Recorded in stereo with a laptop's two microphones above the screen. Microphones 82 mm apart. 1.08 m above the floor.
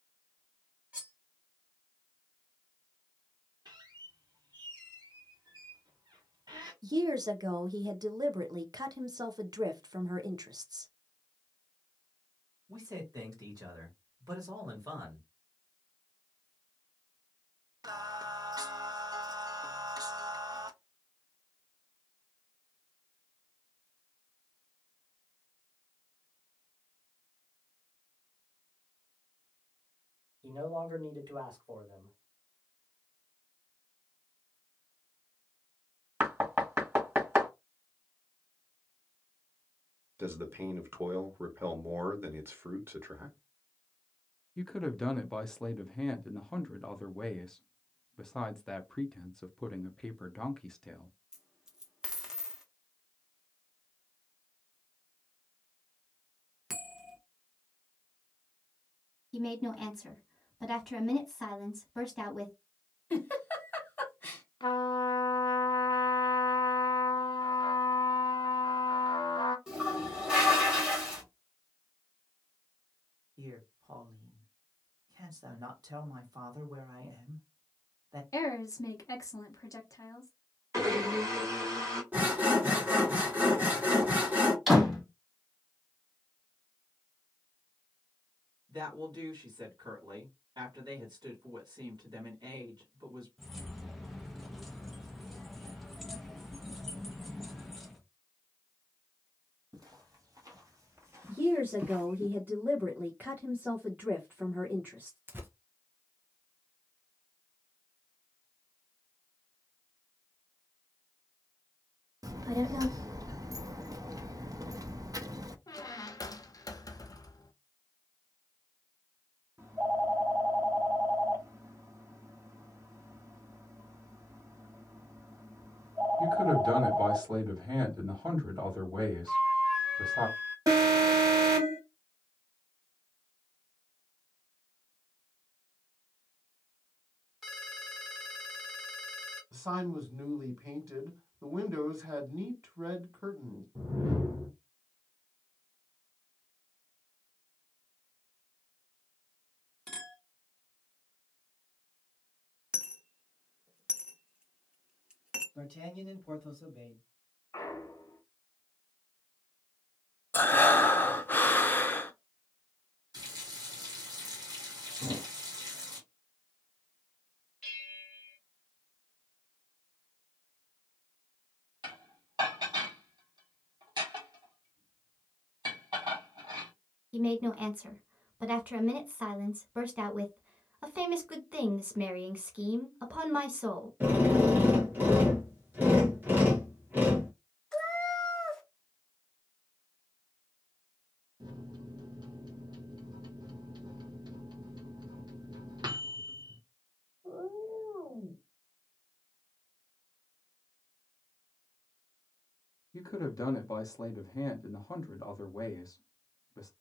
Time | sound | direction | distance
0.9 | cutlery clinking | 15° right (ahead or behind) | 1.3 m
3.6 | a squeak | 70° right (ahead or behind) | 1.6 m
6.8 | a woman speaking | 60° right (ahead or behind) | 0.6 m
12.7 | a man speaking | 50° right (ahead or behind) | 1.5 m
17.8 | singing | 60° right (ahead or behind) | 0.5 m
30.4 | a man speaking | 70° right (ahead or behind) | 1.8 m
36.2 | knocking | 30° right (ahead or behind) | 1.5 m
40.2 | a man speaking | 30° right (ahead or behind) | 1.0 m
44.6 | a man speaking | 5° left (ahead or behind) | 0.5 m
51.3 | a dropped coin | 10° right (ahead or behind) | 0.7 m
56.7 | a bell | 5° right (ahead or behind) | 0.7 m
59.3 | a woman speaking | centre (ahead or behind) | 1.7 m
63.1 | a giggle | 20° left (ahead or behind) | 1.0 m
64.6 | a trumpet | 90° left | 0.6 m
69.7 | a toilet flushing | 10° right (ahead or behind) | 1.4 m
73.4 | a man speaking | 55° right (ahead or behind) | 1.2 m
78.3 | a woman speaking | 45° left (ahead or behind) | 0.8 m
80.7 | a blender | 50° right (ahead or behind) | 1.2 m
82.1 | sawing | 20° right (ahead or behind) | 1.1 m
84.7 | a door slam | centre (ahead or behind) | 1.7 m
88.7 | a woman speaking | 75° right (ahead or behind) | 1.8 m
93.4 | keys jangling | centre (ahead or behind) | 0.6 m
99.7 | footsteps | 55° right (ahead or behind) | 1.8 m
101.3 | a woman speaking | 25° right (ahead or behind) | 0.7 m
105.3 | tearing paper | 25° right (ahead or behind) | 0.6 m
112.2 | a child speaking | 50° right (ahead or behind) | 0.6 m
115.7 | a squeak | 50° left (ahead or behind) | 0.6 m
119.6 | a phone ringing | 40° right (ahead or behind) | 0.9 m
126.2 | a man speaking | 65° right (ahead or behind) | 1.8 m
129.3 | a flute | 15° right (ahead or behind) | 0.7 m
130.7 | an alarm | 50° right (ahead or behind) | 1.7 m
137.4 | a ringtone | 5° left (ahead or behind) | 1.2 m
139.5 | a man speaking | 40° right (ahead or behind) | 1.4 m
143.8 | a whoosh | 75° right (ahead or behind) | 1.7 m
149.9 | a clink | 10° left (ahead or behind) | 1.4 m
152.7 | a dropped coin | 15° right (ahead or behind) | 0.6 m
155.6 | a man speaking | 10° left (ahead or behind) | 1.4 m
157.5 | a clunk | 45° left (ahead or behind) | 0.8 m
160.3 | breathing | 25° left (ahead or behind) | 0.5 m
163.1 | a running tap | 60° right (ahead or behind) | 1.1 m
165.0 | a thud | 70° right (ahead or behind) | 1.7 m
167.6 | a bell | 10° left (ahead or behind) | 1.0 m
171.8 | dishes clattering | 75° right (ahead or behind) | 1.7 m
177.1 | a woman speaking | 20° right (ahead or behind) | 1.4 m
184.0 | a drill | 25° right (ahead or behind) | 0.8 m
187.7 | a cat meowing | 10° left (ahead or behind) | 0.6 m
191.4 | a microwave | 70° right (ahead or behind) | 0.8 m
197.2 | a cat meowing | 70° right (ahead or behind) | 1.8 m
202.9 | a man speaking | 50° left (ahead or behind) | 0.7 m